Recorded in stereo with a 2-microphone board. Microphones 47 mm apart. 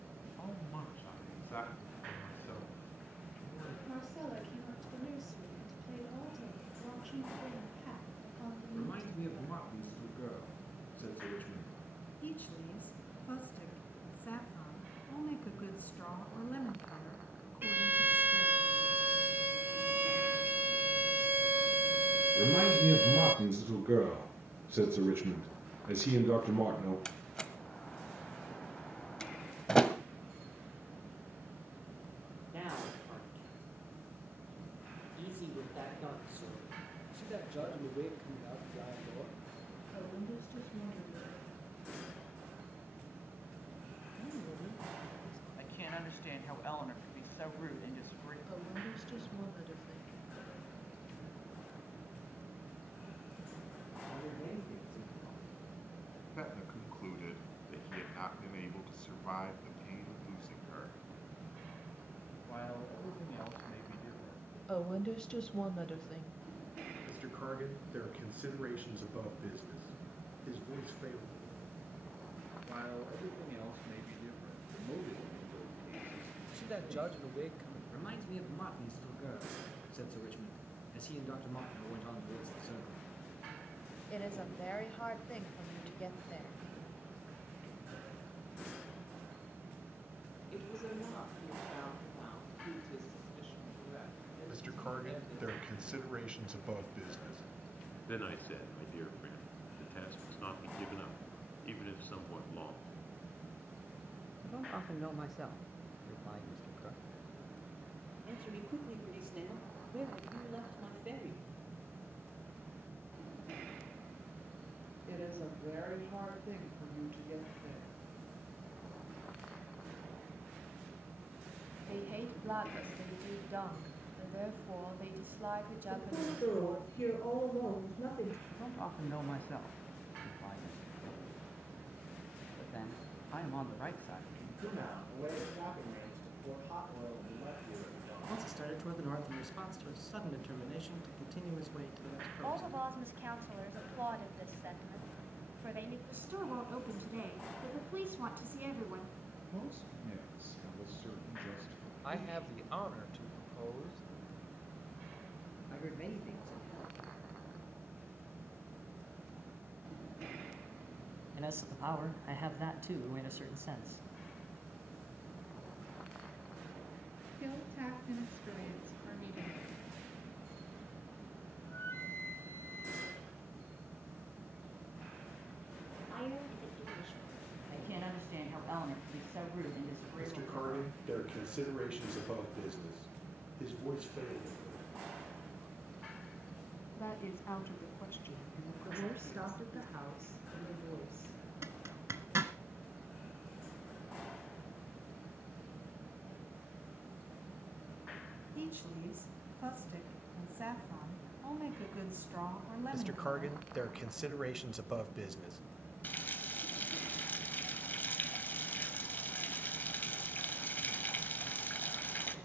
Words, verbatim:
how much I exacted from myself. Marcella came up to the nursery and played all day, watching Frank pat upon the new Reminds me of Martin's little girl, said Sir Richmond. Peach leaves, caustic, and saffron all make a good straw or lemon color, according to the strain. Reminds me of Martin's little girl, said Sir Richmond, as he and Doctor Martineau Now, Frank. Easy with that gun, sir. See that judge in the wig coming out the flying door? Oh, Windows just wondered. I can't understand how Eleanor could be so rude and disagreeable. Oh, Windows just wondered if they can. Fetner concluded that he had not been able to survive the pain of losing her. While everything else may be different. Oh, and there's just one other thing. Mister Cargan, there are considerations above business. His voice failed. While everything else may be different, the motive in both cases. See that judge in the wig coming? Reminds me of Martin's little girl, said Sir Richmond, as he and Doctor Martineau went on towards the circle. It is a very hard thing for you to get there. It was enough he had found him out to prove his suspicion correct. Mister Cargan, there are considerations above business. Then I said, my dear friend, the task must not be given up, even if somewhat long. I don't often know myself, replied Mister Crook. Answer me quickly, pretty snail. Where have you left my fairy? It is a very hard thing for you to get there. They hate blood as they do dung, and therefore they dislike the Japanese. The poor girl, here all alone with nothing. I don't often know myself, replied Mister Crook. But then, I am on the right side of you. True now, away at the docking range to pour hot oil in the left ear of the dog. Once he started toward the north in response to his sudden determination to continue his way to the West Coast. All of Ozma's counselors applauded this sentiment. For they knew the store won't open today, but the police want to see everyone. Most myths have a certain justification. I have the honor to propose. I heard many things in hell. And as to the power, I have that too, in a certain sense. Skill, tact, and experience are needed here. Iron is an English word. I can't understand how Eleanor could be so rude and disagreeable. Mister Cargan, there are considerations above business. His voice failed a little. That is out of the question in the present case. The voice stopped at the house with a voice. Peach leaves, caustic, and saffron all make a good straw or lemon. Mister Cargan, there are considerations above business.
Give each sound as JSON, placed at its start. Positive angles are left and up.
{"t": 0.4, "sound": "a man speaking", "side_deg": 35, "distance_m": 2.5}
{"t": 3.9, "sound": "a woman speaking", "side_deg": -5, "distance_m": 7.5}
{"t": 8.7, "sound": "a man speaking", "side_deg": 40, "distance_m": 3.5}
{"t": 12.2, "sound": "a woman speaking", "side_deg": 40, "distance_m": 3.0}
{"t": 17.6, "sound": "a violin", "side_deg": -45, "distance_m": 0.8}
{"t": 22.4, "sound": "a man speaking", "side_deg": -55, "distance_m": 4.0}
{"t": 27.1, "sound": "a door slam", "side_deg": 15, "distance_m": 1.3}
{"t": 32.5, "sound": "a man speaking", "side_deg": -40, "distance_m": 7.5}
{"t": 37.1, "sound": "a man speaking", "side_deg": -30, "distance_m": 5.0}
{"t": 39.9, "sound": "a woman speaking", "side_deg": 50, "distance_m": 5.0}
{"t": 44.2, "sound": "a woman speaking", "side_deg": 25, "distance_m": 1.0}
{"t": 45.6, "sound": "a woman speaking", "side_deg": 55, "distance_m": 1.7}
{"t": 48.5, "sound": "a woman speaking", "side_deg": -5, "distance_m": 4.0}
{"t": 54.1, "sound": "a man speaking", "side_deg": 40, "distance_m": 9.0}
{"t": 56.4, "sound": "a man speaking", "side_deg": 20, "distance_m": 2.5}
{"t": 62.5, "sound": "a man speaking", "side_deg": 45, "distance_m": 2.0}
{"t": 64.7, "sound": "a woman speaking", "side_deg": 20, "distance_m": 1.2}
{"t": 67.1, "sound": "a man speaking", "side_deg": -35, "distance_m": 4.5}
{"t": 72.7, "sound": "a man speaking", "side_deg": -45, "distance_m": 4.0}
{"t": 76.5, "sound": "a man speaking", "side_deg": -20, "distance_m": 1.2}
{"t": 77.9, "sound": "a man speaking", "side_deg": 25, "distance_m": 3.5}
{"t": 84.1, "sound": "a woman speaking", "side_deg": 25, "distance_m": 1.6}
{"t": 90.5, "sound": "a woman speaking", "side_deg": 10, "distance_m": 7.0}
{"t": 94.5, "sound": "a man speaking", "side_deg": -20, "distance_m": 1.9}
{"t": 98.1, "sound": "a man speaking", "side_deg": 40, "distance_m": 2.5}
{"t": 104.4, "sound": "a man speaking", "side_deg": -5, "distance_m": 1.1}
{"t": 108.3, "sound": "a man speaking", "side_deg": -35, "distance_m": 6.5}
{"t": 115.1, "sound": "a woman speaking", "side_deg": -50, "distance_m": 7.0}
{"t": 121.9, "sound": "a woman speaking", "side_deg": -45, "distance_m": 1.8}
{"t": 125.9, "sound": "a woman speaking", "side_deg": 75, "distance_m": 4.5}
{"t": 128.5, "sound": "a man speaking", "side_deg": 35, "distance_m": 2.0}
{"t": 134.4, "sound": "a man speaking", "side_deg": -80, "distance_m": 5.0}
{"t": 138.3, "sound": "a man speaking", "side_deg": -5, "distance_m": 3.0}
{"t": 142.4, "sound": "a woman speaking", "side_deg": -50, "distance_m": 2.0}
{"t": 146.1, "sound": "a woman speaking", "side_deg": -45, "distance_m": 3.0}
{"t": 149.5, "sound": "a man speaking", "side_deg": -45, "distance_m": 5.0}
{"t": 152.0, "sound": "a man speaking", "side_deg": 5, "distance_m": 1.3}
{"t": 155.7, "sound": "a man speaking", "side_deg": 25, "distance_m": 4.0}
{"t": 161.4, "sound": "a man speaking", "side_deg": -60, "distance_m": 1.7}
{"t": 167.4, "sound": "a woman speaking", "side_deg": -45, "distance_m": 4.0}
{"t": 171.6, "sound": "a flute", "side_deg": 55, "distance_m": 1.6}
{"t": 176.1, "sound": "a woman speaking", "side_deg": 5, "distance_m": 8.0}
{"t": 177.7, "sound": "a woman speaking", "side_deg": -60, "distance_m": 1.9}
{"t": 180.2, "sound": "a man speaking", "side_deg": -20, "distance_m": 7.0}
{"t": 187.0, "sound": "a woman speaking", "side_deg": 60, "distance_m": 2.0}
{"t": 188.8, "sound": "a woman speaking", "side_deg": -60, "distance_m": 3.5}
{"t": 191.6, "sound": "a zipper", "side_deg": -80, "distance_m": 1.0}
{"t": 198.6, "sound": "a woman speaking", "side_deg": -50, "distance_m": 1.9}
{"t": 202.9, "sound": "a man speaking", "side_deg": -10, "distance_m": 1.2}
{"t": 206.0, "sound": "a running tap", "side_deg": 45, "distance_m": 1.1}